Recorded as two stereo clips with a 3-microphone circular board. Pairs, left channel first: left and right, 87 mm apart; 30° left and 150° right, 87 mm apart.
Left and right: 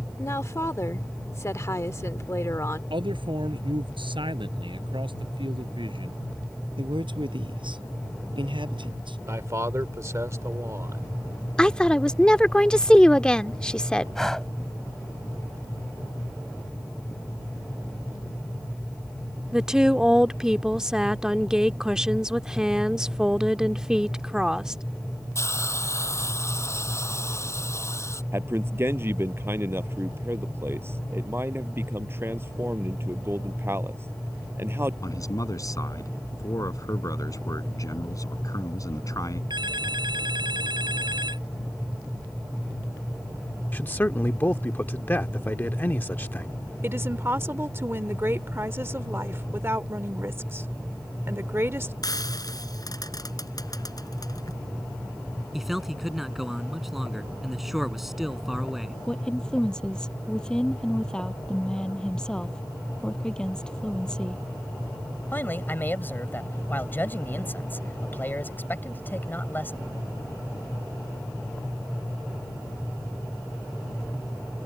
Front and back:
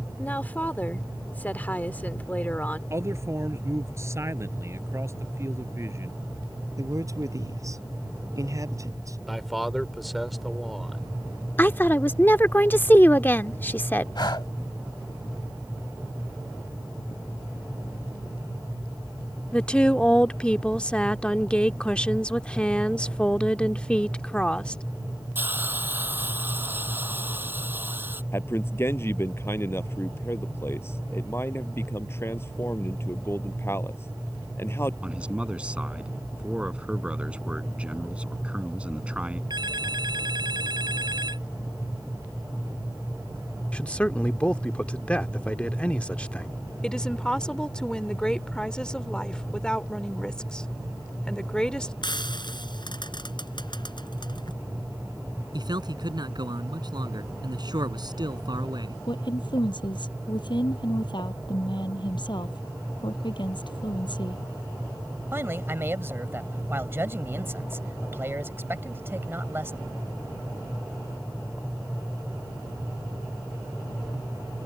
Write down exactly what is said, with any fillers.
Now, Father, said Hyacinth later on, other forms moved silently across the field of vision. The words were these: inhabitants. My father possessed a wand. I thought I was never going to see you again, she said. The two old people sat on gay cushions with hands folded and feet crossed. Had Prince Genji been kind enough to repair the place, it might have become transformed into a golden palace. And how... On his mother's side, four of her brothers were generals or colonels in the tri... Should certainly both be put to death if I did any such thing. It is impossible to win the great prizes of life without running risks. And the greatest... He felt he could not go on much longer, and the shore was still far away. What influences, within and without the man himself, work against fluency? Finally, I may observe that, while judging the incense, a player is expected to take not less than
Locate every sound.
0.2 s a woman speaking: 85° left
2.9 s a man speaking: 95° right
6.8 s a man speaking: 100° right
9.3 s a man speaking: 60° right
11.6 s a woman speaking: 25° left
14.2 s breathing: 5° left
19.5 s a woman speaking: 20° right
25.4 s a hiss: 145° left
28.3 s a man speaking: 30° right
35.0 s a man speaking: 135° left
39.5 s a phone ringing: 120° right
43.7 s a man speaking: 80° left
46.8 s a woman speaking: 45° right
52.0 s frying: 50° left
55.5 s a man speaking: 175° right
59.1 s a woman speaking: 10° left
65.3 s a man speaking: 155° left